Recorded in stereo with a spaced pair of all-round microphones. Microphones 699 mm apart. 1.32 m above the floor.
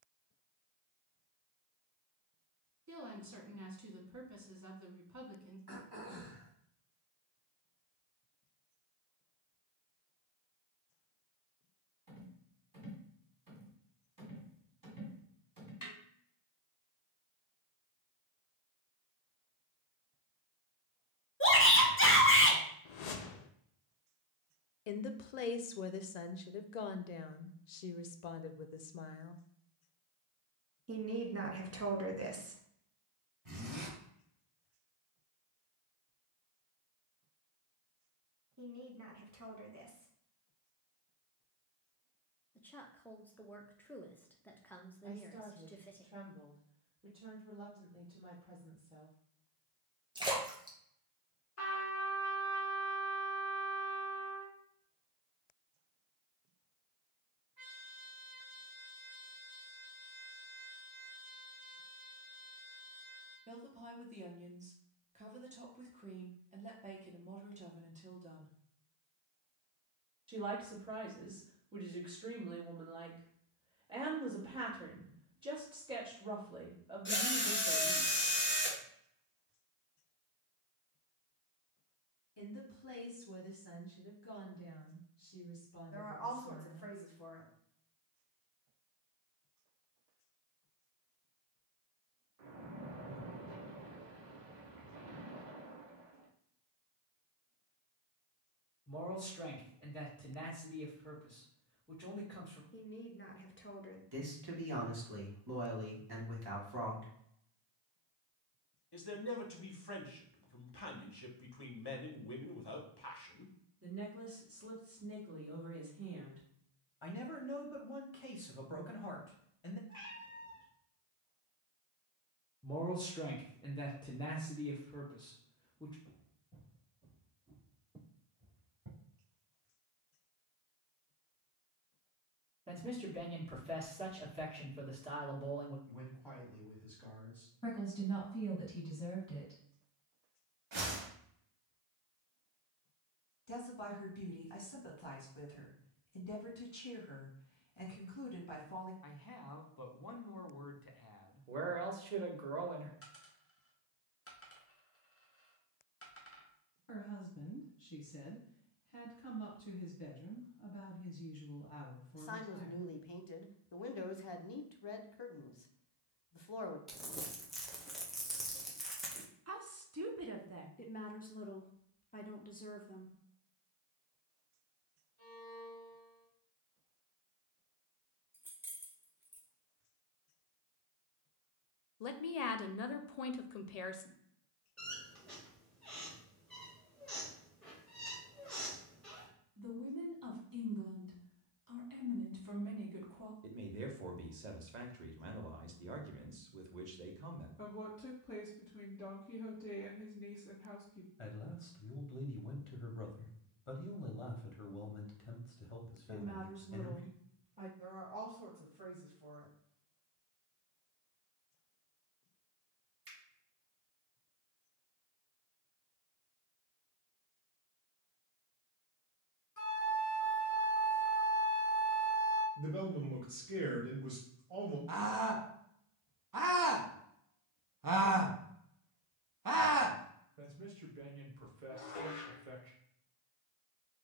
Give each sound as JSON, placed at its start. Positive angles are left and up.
{"t": 2.9, "sound": "a woman speaking", "side_deg": -25, "distance_m": 0.8}
{"t": 5.7, "sound": "throat clearing", "side_deg": -35, "distance_m": 1.3}
{"t": 12.1, "sound": "a rattle", "side_deg": -25, "distance_m": 1.9}
{"t": 15.8, "sound": "a snare drum", "side_deg": 30, "distance_m": 1.3}
{"t": 21.4, "sound": "a shout", "side_deg": 20, "distance_m": 1.0}
{"t": 22.9, "sound": "a whoosh", "side_deg": 70, "distance_m": 0.5}
{"t": 24.9, "sound": "a woman speaking", "side_deg": 75, "distance_m": 0.6}
{"t": 30.9, "sound": "a woman speaking", "side_deg": -20, "distance_m": 0.7}
{"t": 33.5, "sound": "a zipper", "side_deg": -35, "distance_m": 2.0}
{"t": 38.6, "sound": "a woman speaking", "side_deg": -25, "distance_m": 1.0}
{"t": 42.5, "sound": "a woman speaking", "side_deg": 5, "distance_m": 0.6}
{"t": 45.0, "sound": "a woman speaking", "side_deg": -10, "distance_m": 1.1}
{"t": 50.1, "sound": "a splash", "side_deg": -5, "distance_m": 0.8}
{"t": 51.6, "sound": "a trumpet", "side_deg": 50, "distance_m": 1.2}
{"t": 57.6, "sound": "a trumpet", "side_deg": -30, "distance_m": 1.1}
{"t": 63.5, "sound": "a woman speaking", "side_deg": -10, "distance_m": 0.9}
{"t": 70.3, "sound": "a woman speaking", "side_deg": -5, "distance_m": 1.5}
{"t": 77.0, "sound": "a drill", "side_deg": 15, "distance_m": 0.6}
{"t": 82.4, "sound": "a woman speaking", "side_deg": 35, "distance_m": 1.5}
{"t": 85.9, "sound": "a woman speaking", "side_deg": 30, "distance_m": 1.0}
{"t": 92.4, "sound": "a splash", "side_deg": -80, "distance_m": 0.8}
{"t": 98.9, "sound": "a man speaking", "side_deg": 5, "distance_m": 1.6}
{"t": 102.7, "sound": "a woman speaking", "side_deg": 20, "distance_m": 0.6}
{"t": 104.1, "sound": "a man speaking", "side_deg": -35, "distance_m": 1.3}
{"t": 108.9, "sound": "a man speaking", "side_deg": 35, "distance_m": 0.8}
{"t": 113.8, "sound": "a woman speaking", "side_deg": -20, "distance_m": 1.5}
{"t": 117.0, "sound": "a man speaking", "side_deg": 40, "distance_m": 1.0}
{"t": 119.9, "sound": "a cat meowing", "side_deg": -5, "distance_m": 1.4}
{"t": 122.6, "sound": "a man speaking", "side_deg": 5, "distance_m": 0.5}
{"t": 126.0, "sound": "footsteps", "side_deg": 20, "distance_m": 1.6}
{"t": 132.7, "sound": "a man speaking", "side_deg": -10, "distance_m": 1.4}
{"t": 135.9, "sound": "a man speaking", "side_deg": 5, "distance_m": 1.9}
{"t": 137.6, "sound": "a woman speaking", "side_deg": 10, "distance_m": 2.0}
{"t": 140.7, "sound": "a whoosh", "side_deg": -45, "distance_m": 0.9}
{"t": 143.5, "sound": "a woman speaking", "side_deg": 40, "distance_m": 1.3}
{"t": 149.0, "sound": "a man speaking", "side_deg": 35, "distance_m": 0.5}
{"t": 151.5, "sound": "a man speaking", "side_deg": -80, "distance_m": 0.9}
{"t": 153.0, "sound": "a dropped coin", "side_deg": 20, "distance_m": 0.6}
{"t": 156.9, "sound": "a woman speaking", "side_deg": 35, "distance_m": 1.2}
{"t": 162.2, "sound": "a man speaking", "side_deg": 40, "distance_m": 0.5}
{"t": 166.9, "sound": "crumpling", "side_deg": 0, "distance_m": 0.6}
{"t": 169.5, "sound": "a woman speaking", "side_deg": -25, "distance_m": 0.6}
{"t": 170.8, "sound": "a woman speaking", "side_deg": 15, "distance_m": 0.5}
{"t": 175.2, "sound": "a violin", "side_deg": -25, "distance_m": 2.0}
{"t": 178.3, "sound": "keys jangling", "side_deg": -5, "distance_m": 0.6}
{"t": 182.0, "sound": "a woman speaking", "side_deg": 65, "distance_m": 0.6}
{"t": 184.8, "sound": "a squeak", "side_deg": 0, "distance_m": 1.2}
{"t": 189.6, "sound": "a woman speaking", "side_deg": -30, "distance_m": 1.1}
{"t": 193.4, "sound": "a man speaking", "side_deg": -75, "distance_m": 0.9}
{"t": 197.6, "sound": "a woman speaking", "side_deg": 15, "distance_m": 1.5}
{"t": 201.2, "sound": "a man speaking", "side_deg": 45, "distance_m": 0.8}
{"t": 206.1, "sound": "a woman speaking", "side_deg": -10, "distance_m": 1.4}
{"t": 207.8, "sound": "a woman speaking", "side_deg": -35, "distance_m": 2.0}
{"t": 213.1, "sound": "a finger snap", "side_deg": -50, "distance_m": 1.4}
{"t": 219.6, "sound": "a flute", "side_deg": 30, "distance_m": 0.5}
{"t": 222.6, "sound": "a man speaking", "side_deg": -50, "distance_m": 0.8}
{"t": 224.9, "sound": "a scream", "side_deg": -30, "distance_m": 0.6}
{"t": 230.4, "sound": "a man speaking", "side_deg": -55, "distance_m": 1.3}
{"t": 231.7, "sound": "dishes clattering", "side_deg": 50, "distance_m": 0.6}